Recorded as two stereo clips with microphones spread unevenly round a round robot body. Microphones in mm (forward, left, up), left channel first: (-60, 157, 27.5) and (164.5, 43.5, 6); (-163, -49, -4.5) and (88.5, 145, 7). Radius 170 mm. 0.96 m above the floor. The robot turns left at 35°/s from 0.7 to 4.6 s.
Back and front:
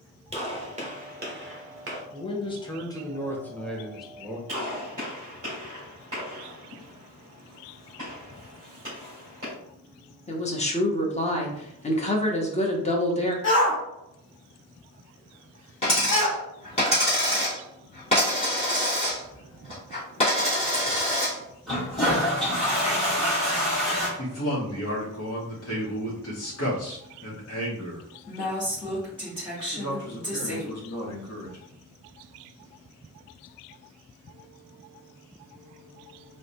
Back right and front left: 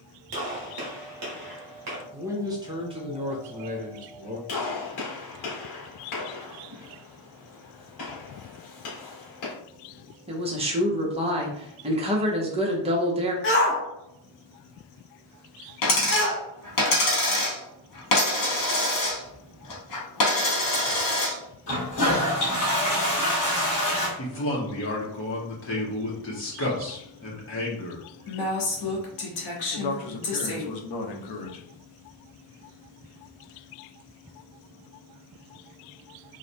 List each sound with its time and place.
0.3 s a gunshot: 35° left, 1.4 m; by 2.0 s 10° right, 1.4 m
2.1 s a man speaking: 115° left, 0.8 m; by 4.4 s 35° left, 0.8 m
4.5 s a gunshot: 100° right, 1.8 m
10.3 s a woman speaking: 100° left, 0.9 m
13.4 s a shout: 170° left, 1.4 m
15.8 s a dropped coin: 140° right, 1.8 m
21.7 s a toilet flushing: 115° right, 2.0 m
24.2 s a man speaking: straight behind, 0.9 m
28.3 s a woman speaking: 120° right, 1.5 m
29.7 s a man speaking: 160° right, 0.8 m